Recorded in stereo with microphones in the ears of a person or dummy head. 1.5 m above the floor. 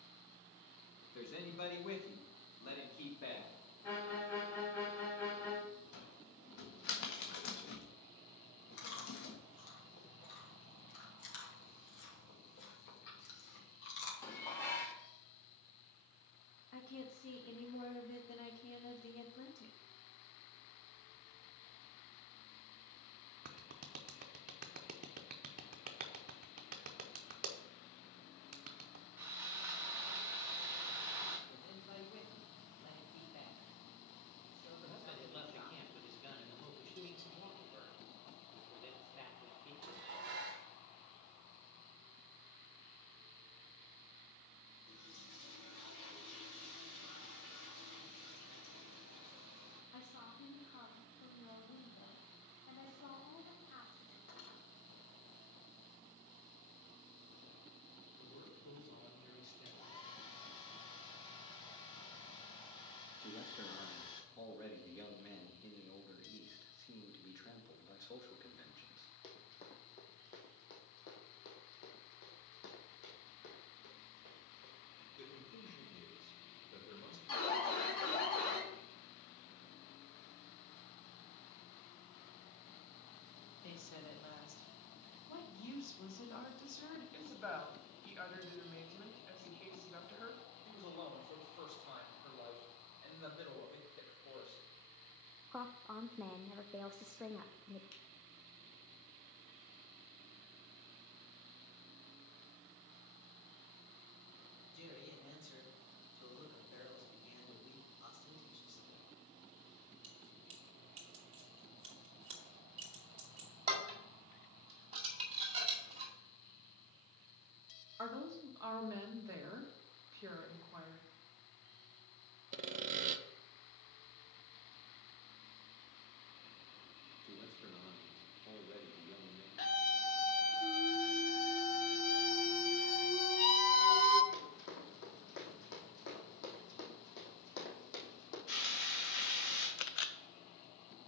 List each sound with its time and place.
1.0 s a man speaking: 60° left (ahead or behind), 1.7 m; by 3.5 s 55° left (ahead or behind), 3 m
3.8 s a violin: 15° left (ahead or behind), 1.8 m
5.9 s a cupboard door: 65° left (ahead or behind), 1.4 m
8.8 s chewing: 70° left (ahead or behind), 2.5 m
14.2 s dishes clattering: 15° left (ahead or behind), 1.5 m
16.7 s a woman speaking: 55° left (ahead or behind), 1.6 m
23.4 s a clap: 45° right (ahead or behind), 0.6 m
29.2 s sawing: 10° right (ahead or behind), 0.6 m
31.5 s a man speaking: 50° left (ahead or behind), 1.2 m
34.8 s a man speaking: 45° left (ahead or behind), 3 m
39.8 s dishes clattering: 55° right (ahead or behind), 0.8 m
44.9 s a toilet flushing: 75° left (ahead or behind), 4 m
49.9 s a woman speaking: 80° left, 2 m
54.3 s cutlery clinking: 65° left (ahead or behind), 3 m
58.2 s a man speaking: 35° left (ahead or behind), 3 m
59.6 s a hair dryer: 30° left (ahead or behind), 1.3 m
63.2 s a man speaking: 15° left (ahead or behind), 2 m
69.2 s running footsteps: 30° left (ahead or behind), 2.5 m; by 75.1 s 60° left (ahead or behind), 4 m
75.2 s a man speaking: 65° left (ahead or behind), 2.5 m
77.3 s an alarm: 25° left (ahead or behind), 2.5 m
83.6 s a woman speaking: 70° left (ahead or behind), 1.6 m
87.1 s a woman speaking: 10° left (ahead or behind), 1.8 m
90.7 s a man speaking: 75° left (ahead or behind), 4 m
95.5 s a woman speaking: centre (ahead or behind), 0.6 m
97.9 s a finger snap: 85° left, 1.4 m
104.7 s a man speaking: 80° left, 4.5 m
110.0 s keys jangling: 40° right (ahead or behind), 1.6 m
113.7 s dishes clattering: 40° right (ahead or behind), 2 m
118.0 s a woman speaking: 20° right (ahead or behind), 1.6 m
122.5 s sawing: 50° right (ahead or behind), 0.6 m
127.2 s a man speaking: 10° left (ahead or behind), 2.0 m
129.6 s a scream: 45° left (ahead or behind), 1.4 m
134.3 s running footsteps: 70° left (ahead or behind), 4 m; by 138.4 s 50° left (ahead or behind), 3.5 m
138.5 s frying: 75° left (ahead or behind), 2.5 m
139.8 s a camera shutter: 65° left (ahead or behind), 0.6 m